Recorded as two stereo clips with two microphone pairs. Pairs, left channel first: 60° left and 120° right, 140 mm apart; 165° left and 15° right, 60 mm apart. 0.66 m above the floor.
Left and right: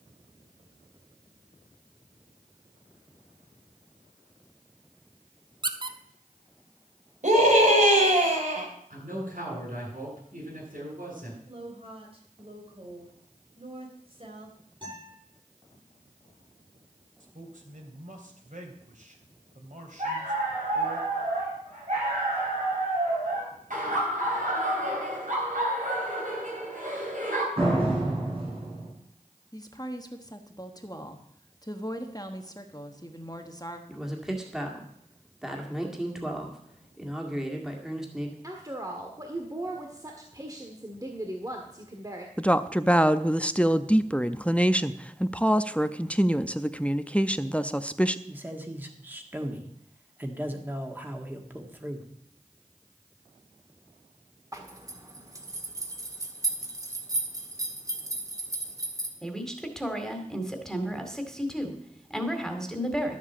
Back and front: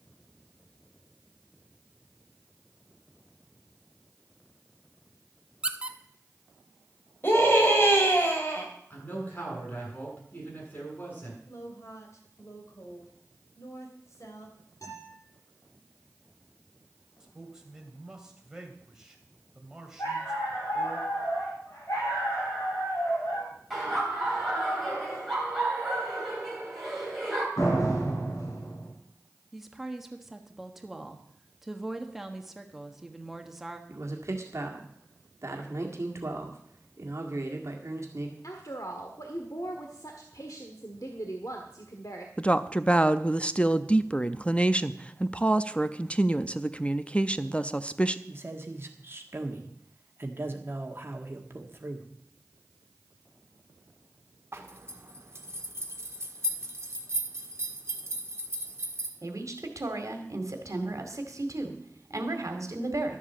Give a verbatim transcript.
I'm no coward, I hope, even if there wasn't. Blow hot, blow cold. North, south. Spokesmen must vanquish the Martians or... These parties were acceptable to all. To avoid a family circle is even more desirable. It was a pitched battle, that of nineteen twelve, inaugurated by Ernest Napier. After all, what you bore with such patience and dignity once, you can bear it. The doctor bowed with a still deeper inclination and paused for a continuance of the communication thus auspicious. He says he's stony and doesn't know how he'll pull through. They reached Victoria in September of sixty-two and were housed in the barracks.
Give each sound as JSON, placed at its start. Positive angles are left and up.
{"t": 5.6, "sound": "a squeak", "azimuth_deg": -80, "distance_m": 0.9}
{"t": 7.2, "sound": "a scream", "azimuth_deg": -145, "distance_m": 3.5}
{"t": 8.9, "sound": "a man speaking", "azimuth_deg": -135, "distance_m": 8.0}
{"t": 11.5, "sound": "a woman speaking", "azimuth_deg": -165, "distance_m": 3.5}
{"t": 14.8, "sound": "a guitar", "azimuth_deg": -175, "distance_m": 10.0}
{"t": 17.2, "sound": "a man speaking", "azimuth_deg": -95, "distance_m": 2.5}
{"t": 20.0, "sound": "a dog barking", "azimuth_deg": -155, "distance_m": 8.0}
{"t": 23.7, "sound": "laughter", "azimuth_deg": -105, "distance_m": 3.5}
{"t": 27.6, "sound": "a door slam", "azimuth_deg": -165, "distance_m": 5.5}
{"t": 29.5, "sound": "a woman speaking", "azimuth_deg": 60, "distance_m": 1.2}
{"t": 33.9, "sound": "a man speaking", "azimuth_deg": -30, "distance_m": 1.9}
{"t": 38.4, "sound": "a woman speaking", "azimuth_deg": 175, "distance_m": 1.4}
{"t": 42.4, "sound": "a woman speaking", "azimuth_deg": 125, "distance_m": 0.5}
{"t": 48.3, "sound": "a man speaking", "azimuth_deg": -45, "distance_m": 1.7}
{"t": 54.5, "sound": "a zipper", "azimuth_deg": -55, "distance_m": 1.6}
{"t": 59.2, "sound": "a woman speaking", "azimuth_deg": -25, "distance_m": 2.0}